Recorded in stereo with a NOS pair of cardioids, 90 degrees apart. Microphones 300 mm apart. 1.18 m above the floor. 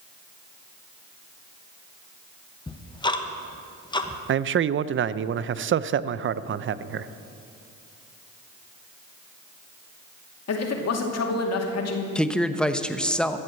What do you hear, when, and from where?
2.7 s ticking: 15° left, 1.1 m
4.3 s a man speaking: 40° right, 0.6 m
10.5 s a man speaking: 55° left, 2.5 m
12.2 s a woman speaking: 5° left, 0.9 m